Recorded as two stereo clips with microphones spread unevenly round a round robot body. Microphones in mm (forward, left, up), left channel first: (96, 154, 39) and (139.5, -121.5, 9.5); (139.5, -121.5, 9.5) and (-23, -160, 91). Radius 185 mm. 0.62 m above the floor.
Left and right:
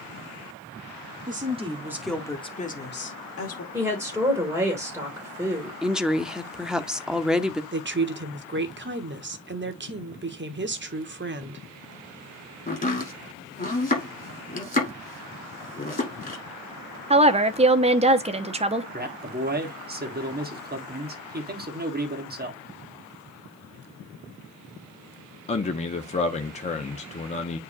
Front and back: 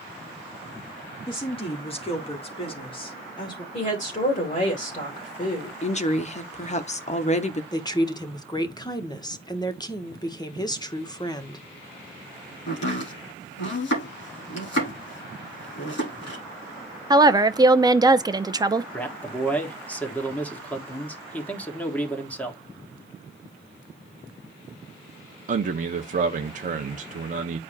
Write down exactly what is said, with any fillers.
This indeed was Gilbert's business, as he had stored away a stock of food. Injury had perhaps already been... They treated him with great kindness, and their king became his true friend. However, if the old man does get into trouble... Drat the boy, said little Missus Clubkins. He thinks of nobody but himself. Under me, the throbbing turned to an uneasy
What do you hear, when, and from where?
1.3 s a woman speaking: 30° right, 2 m; by 3.6 s 65° left, 2.5 m
3.7 s a woman speaking: 5° right, 3 m
5.8 s a woman speaking: 5° left, 1.1 m
7.7 s a woman speaking: 40° right, 1.6 m
12.7 s chopping: 35° left, 6.5 m
17.1 s a woman speaking: 65° right, 0.8 m
18.9 s a man speaking: 40° right, 1.8 m
25.5 s a man speaking: 145° left, 0.6 m